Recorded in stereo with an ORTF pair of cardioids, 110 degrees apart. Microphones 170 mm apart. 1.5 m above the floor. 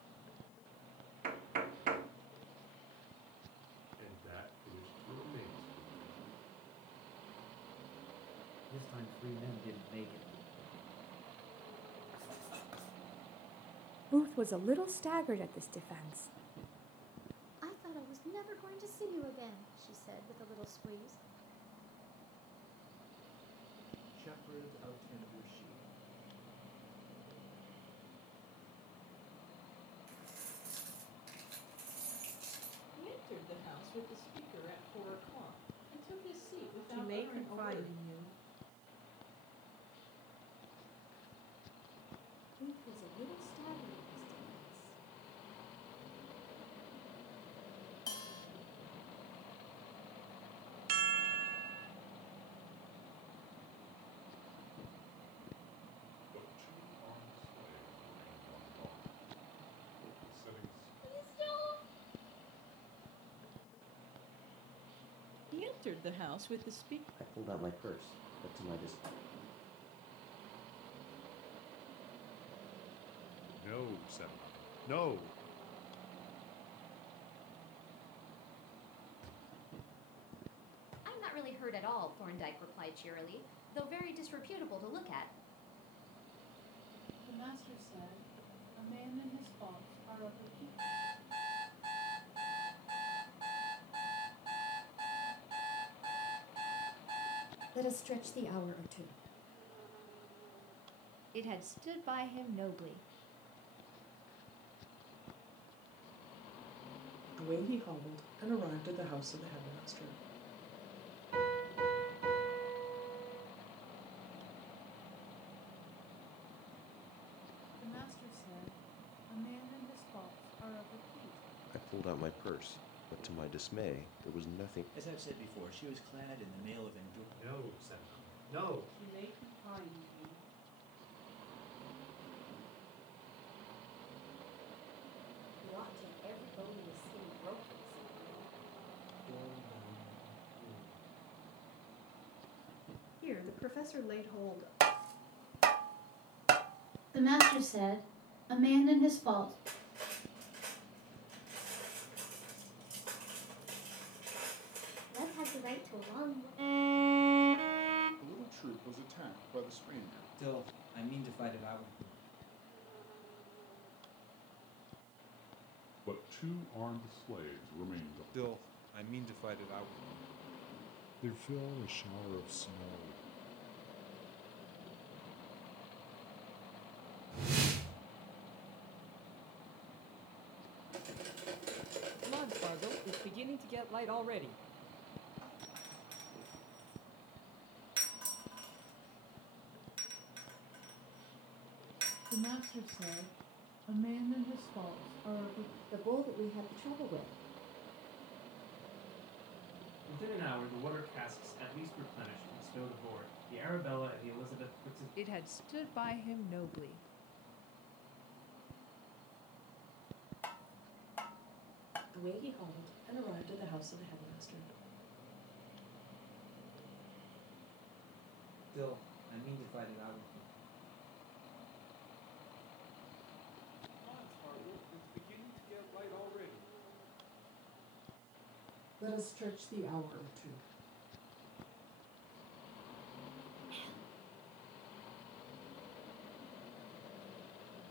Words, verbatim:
And that finished the remains. This time three men didn't make it. Booth was a little staggered at this defense. I thought I was never going to see you again, she said with a little squeeze. Shepherd of Tenbushi. He entered the house with the speaker at four o'clock and took his seat without uttering a word. She may confide in you. Booth was a little staggered at this defense. He entered the house with the speaker. I pulled out my purse, but to my dismay. No, said I. No. I'm not really hurt at all, Thorndyke replied cheerily, though very disreputable to look at. The master said, a man and his faults are of the people. Let us stretch the hour or two. It had stood by him nobly. Away he hobbled and arrived at the house of the headmaster. The master said, a man and his faults are of the feet. I pulled out my purse, but to my dismay, there was nothing. As I've said before, she was clad in the mail of endurance. No, said I. No. She may confide in you. You ought to have every bone in the skin broken, said Here, the professor laid hold. The master said, a man and his fault. Love has the right to a long way. The little troop was attacked by the stranger. Still, I mean to fight it out. But two armed slaves remained. Still, I mean to fight it out. There fell a shower of snow. Blood, Fargo. It's beginning to get light already. The master said, a man and his faults are the bull that we have the trouble with. Within an hour, the water casks at least replenished and stowed aboard. The Arabella and the Elizabeth puts his... It had stood by him nobly. Away he hobbled and arrived at the house of the headmaster. Still, I mean to fight it out with you. It's beginning to get light already. Let us stretch the hour or two.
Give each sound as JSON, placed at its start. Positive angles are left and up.
{"t": 1.2, "sound": "knocking", "azimuth_deg": -55, "distance_m": 1.2}
{"t": 4.0, "sound": "a man speaking", "azimuth_deg": -25, "distance_m": 4.5}
{"t": 8.7, "sound": "a man speaking", "azimuth_deg": -5, "distance_m": 1.7}
{"t": 12.1, "sound": "writing", "azimuth_deg": -25, "distance_m": 3.5}
{"t": 14.1, "sound": "a woman speaking", "azimuth_deg": -10, "distance_m": 0.6}
{"t": 17.6, "sound": "a woman speaking", "azimuth_deg": -20, "distance_m": 1.0}
{"t": 24.1, "sound": "a man speaking", "azimuth_deg": -20, "distance_m": 1.8}
{"t": 30.1, "sound": "keys jangling", "azimuth_deg": -70, "distance_m": 3.5}
{"t": 33.0, "sound": "a woman speaking", "azimuth_deg": 45, "distance_m": 2.0}
{"t": 36.9, "sound": "a woman speaking", "azimuth_deg": -65, "distance_m": 1.8}
{"t": 42.6, "sound": "a woman speaking", "azimuth_deg": 40, "distance_m": 1.9}
{"t": 48.1, "sound": "a bell", "azimuth_deg": 20, "distance_m": 1.7}
{"t": 50.9, "sound": "a chime", "azimuth_deg": -65, "distance_m": 1.0}
{"t": 56.3, "sound": "a man speaking", "azimuth_deg": -50, "distance_m": 6.0}
{"t": 61.0, "sound": "crying", "azimuth_deg": 35, "distance_m": 2.0}
{"t": 65.5, "sound": "a woman speaking", "azimuth_deg": -45, "distance_m": 0.7}
{"t": 67.2, "sound": "a man speaking", "azimuth_deg": -15, "distance_m": 1.2}
{"t": 69.0, "sound": "a thud", "azimuth_deg": -35, "distance_m": 5.0}
{"t": 73.6, "sound": "a man speaking", "azimuth_deg": 55, "distance_m": 0.7}
{"t": 79.2, "sound": "a thud", "azimuth_deg": -45, "distance_m": 3.0}
{"t": 81.0, "sound": "a woman speaking", "azimuth_deg": 65, "distance_m": 1.5}
{"t": 87.3, "sound": "a woman speaking", "azimuth_deg": -35, "distance_m": 4.0}
{"t": 90.8, "sound": "an alarm clock", "azimuth_deg": -30, "distance_m": 5.0}
{"t": 97.8, "sound": "a woman speaking", "azimuth_deg": 45, "distance_m": 1.5}
{"t": 101.3, "sound": "a woman speaking", "azimuth_deg": -45, "distance_m": 1.3}
{"t": 107.4, "sound": "a woman speaking", "azimuth_deg": -20, "distance_m": 2.5}
{"t": 111.3, "sound": "a piano", "azimuth_deg": -60, "distance_m": 5.5}
{"t": 117.8, "sound": "a woman speaking", "azimuth_deg": 15, "distance_m": 1.5}
{"t": 121.7, "sound": "a man speaking", "azimuth_deg": 65, "distance_m": 0.5}
{"t": 124.9, "sound": "a man speaking", "azimuth_deg": -45, "distance_m": 2.5}
{"t": 127.3, "sound": "a man speaking", "azimuth_deg": -35, "distance_m": 4.5}
{"t": 128.9, "sound": "a woman speaking", "azimuth_deg": -50, "distance_m": 3.0}
{"t": 135.6, "sound": "a woman speaking", "azimuth_deg": -45, "distance_m": 3.0}
{"t": 139.3, "sound": "a man speaking", "azimuth_deg": -45, "distance_m": 6.0}
{"t": 143.2, "sound": "a woman speaking", "azimuth_deg": 70, "distance_m": 2.0}
{"t": 144.8, "sound": "tapping", "azimuth_deg": -65, "distance_m": 0.8}
{"t": 147.1, "sound": "a woman speaking", "azimuth_deg": -70, "distance_m": 5.0}
{"t": 149.7, "sound": "cutlery clinking", "azimuth_deg": -50, "distance_m": 3.5}
{"t": 155.1, "sound": "a woman speaking", "azimuth_deg": -35, "distance_m": 4.0}
{"t": 156.6, "sound": "a violin", "azimuth_deg": -35, "distance_m": 0.6}
{"t": 158.2, "sound": "a man speaking", "azimuth_deg": -35, "distance_m": 1.8}
{"t": 160.4, "sound": "a man speaking", "azimuth_deg": 55, "distance_m": 2.5}
{"t": 166.1, "sound": "a man speaking", "azimuth_deg": 25, "distance_m": 1.0}
{"t": 168.3, "sound": "a man speaking", "azimuth_deg": -60, "distance_m": 0.6}
{"t": 171.2, "sound": "a man speaking", "azimuth_deg": 45, "distance_m": 0.6}
{"t": 177.3, "sound": "a whoosh", "azimuth_deg": -65, "distance_m": 3.5}
{"t": 180.9, "sound": "cutlery clinking", "azimuth_deg": -55, "distance_m": 2.0}
{"t": 182.2, "sound": "a man speaking", "azimuth_deg": -40, "distance_m": 1.0}
{"t": 185.4, "sound": "a doorbell", "azimuth_deg": -30, "distance_m": 2.0}
{"t": 192.3, "sound": "a woman speaking", "azimuth_deg": -20, "distance_m": 2.0}
{"t": 195.9, "sound": "a woman speaking", "azimuth_deg": -50, "distance_m": 1.0}
{"t": 200.1, "sound": "a man speaking", "azimuth_deg": -65, "distance_m": 3.0}
{"t": 205.2, "sound": "a woman speaking", "azimuth_deg": 60, "distance_m": 0.5}
{"t": 210.4, "sound": "tapping", "azimuth_deg": 10, "distance_m": 1.3}
{"t": 212.1, "sound": "a woman speaking", "azimuth_deg": -65, "distance_m": 5.0}
{"t": 218.7, "sound": "a man speaking", "azimuth_deg": -50, "distance_m": 1.6}
{"t": 224.0, "sound": "a man speaking", "azimuth_deg": 70, "distance_m": 2.5}
{"t": 229.0, "sound": "a woman speaking", "azimuth_deg": -30, "distance_m": 3.5}
{"t": 233.7, "sound": "whispering", "azimuth_deg": -35, "distance_m": 0.6}